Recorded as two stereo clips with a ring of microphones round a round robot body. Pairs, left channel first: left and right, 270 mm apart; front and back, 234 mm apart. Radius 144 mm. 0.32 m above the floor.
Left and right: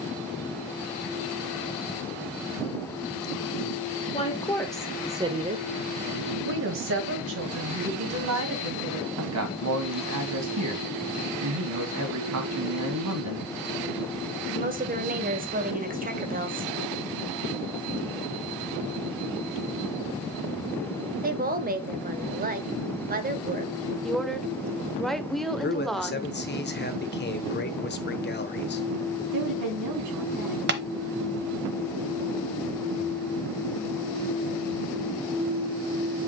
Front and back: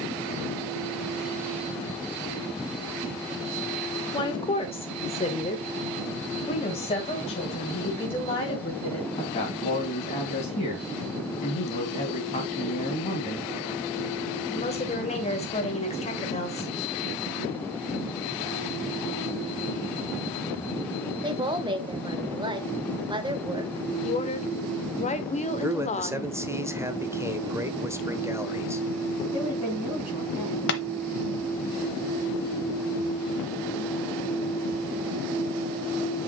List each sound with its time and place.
4.1 s a woman speaking: 50° left, 1.1 m; by 9.1 s 70° right, 3 m
9.2 s a man speaking: 65° right, 2.5 m
14.5 s a woman speaking: 50° right, 1.8 m
21.2 s a woman speaking: 120° right, 1.2 m
24.0 s a woman speaking: straight ahead, 1.0 m
25.6 s a man speaking: 105° left, 1.1 m
29.3 s a woman speaking: 95° right, 5 m
30.7 s tapping: 40° right, 0.8 m